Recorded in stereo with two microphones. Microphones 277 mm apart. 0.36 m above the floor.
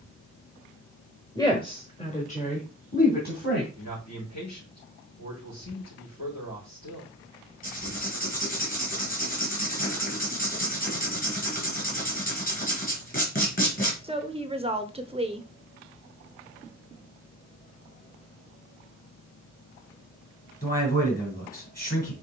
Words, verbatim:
Yes, added Jerry. Leave it to Frank. Do not be impatient, or it will seem to be further off still. So he resolved to flee. Though I avoided their looks, shrinking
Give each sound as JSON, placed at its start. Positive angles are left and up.
{"t": 1.4, "sound": "a woman speaking", "side_deg": 15, "distance_m": 1.6}
{"t": 3.8, "sound": "a man speaking", "side_deg": 65, "distance_m": 5.0}
{"t": 7.6, "sound": "writing", "side_deg": 30, "distance_m": 3.5}
{"t": 14.0, "sound": "a woman speaking", "side_deg": -20, "distance_m": 1.0}
{"t": 20.6, "sound": "a man speaking", "side_deg": 30, "distance_m": 4.0}